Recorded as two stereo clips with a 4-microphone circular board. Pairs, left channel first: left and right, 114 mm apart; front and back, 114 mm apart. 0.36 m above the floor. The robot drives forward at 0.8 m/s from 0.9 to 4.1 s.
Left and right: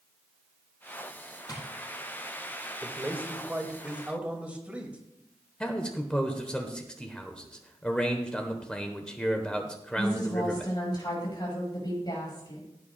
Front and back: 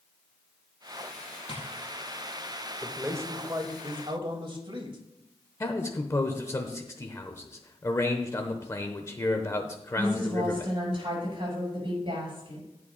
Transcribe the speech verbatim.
The place is quite is out on the street. Town is composed of some sixty houses, arranged on the plain which hereabouts crowns the riverbed. Missus Ralston untied the cover of the big basket.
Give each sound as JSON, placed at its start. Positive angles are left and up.
{"t": 1.5, "sound": "tapping", "azimuth_deg": 35, "distance_m": 5.0}
{"t": 2.8, "sound": "a man speaking", "azimuth_deg": -120, "distance_m": 1.1}
{"t": 5.6, "sound": "a man speaking", "azimuth_deg": 15, "distance_m": 0.9}
{"t": 10.0, "sound": "a woman speaking", "azimuth_deg": 140, "distance_m": 6.0}